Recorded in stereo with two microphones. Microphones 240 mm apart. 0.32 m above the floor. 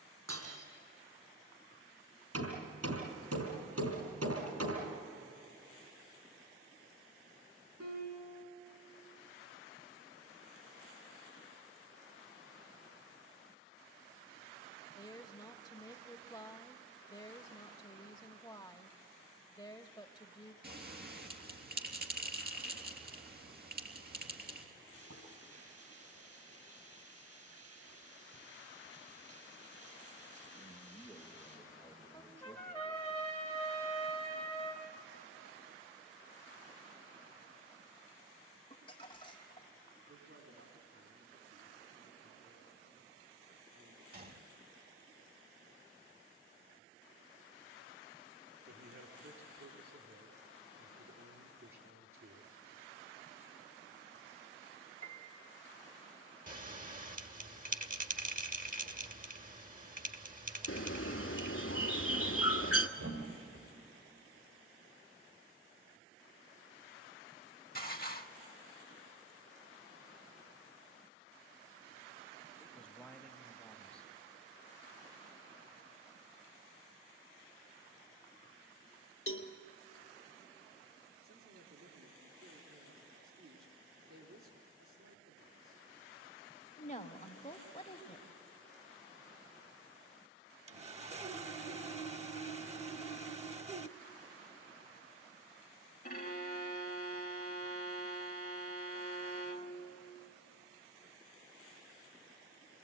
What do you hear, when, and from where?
0.3 s breaking glass: 85° right, 4.5 m
2.3 s hammering: 85° right, 5.5 m
7.8 s a piano: 85° right, 8 m
14.9 s a woman speaking: 20° left (ahead or behind), 1.0 m
20.6 s a bell: 40° right (ahead or behind), 3 m
24.9 s frying: 80° right, 8 m
30.6 s a man speaking: 10° right (ahead or behind), 8 m
32.1 s a trumpet: 10° left (ahead or behind), 6 m
38.7 s crumpling: 20° left (ahead or behind), 4.5 m
40.1 s a man speaking: 60° right (ahead or behind), 3.5 m
44.1 s a gunshot: 40° right (ahead or behind), 1.8 m
48.7 s a man speaking: 65° right (ahead or behind), 4.5 m
55.0 s a piano: 60° left (ahead or behind), 1.5 m
56.5 s a bell: 35° right (ahead or behind), 1.2 m
60.7 s a bird: 60° left (ahead or behind), 1.7 m
63.0 s a thud: 80° right, 5.5 m
67.8 s dishes clattering: 40° left (ahead or behind), 0.9 m
72.6 s a man speaking: 5° left (ahead or behind), 1.7 m
79.3 s a cowbell: 55° left (ahead or behind), 2 m
81.2 s a man speaking: 60° right (ahead or behind), 4.5 m
86.8 s a woman speaking: 30° left (ahead or behind), 1.5 m
90.7 s sawing: 25° right (ahead or behind), 0.6 m
96.0 s a violin: 40° left (ahead or behind), 1.2 m